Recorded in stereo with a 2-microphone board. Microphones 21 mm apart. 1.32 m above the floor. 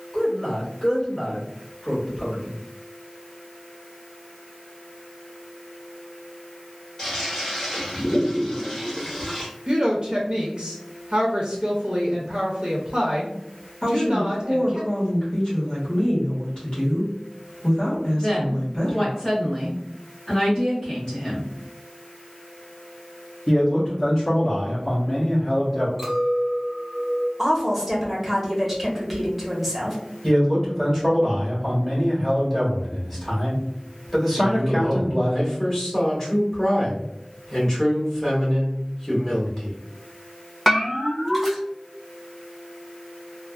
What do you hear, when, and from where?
0.1 s a man speaking: 35° left (ahead or behind), 1.9 m
7.0 s a toilet flushing: 35° left (ahead or behind), 2.0 m
9.7 s a woman speaking: 30° right (ahead or behind), 0.6 m
13.8 s a woman speaking: 50° left (ahead or behind), 2.0 m
18.2 s a woman speaking: 40° left (ahead or behind), 1.4 m
23.5 s a man speaking: 35° left (ahead or behind), 1.1 m
26.0 s a clink: centre (ahead or behind), 1.6 m
27.4 s a woman speaking: 5° right (ahead or behind), 1.0 m
30.2 s a man speaking: 20° left (ahead or behind), 1.7 m
34.4 s a man speaking: 25° left (ahead or behind), 1.7 m
40.7 s a bell: 5° left (ahead or behind), 1.0 m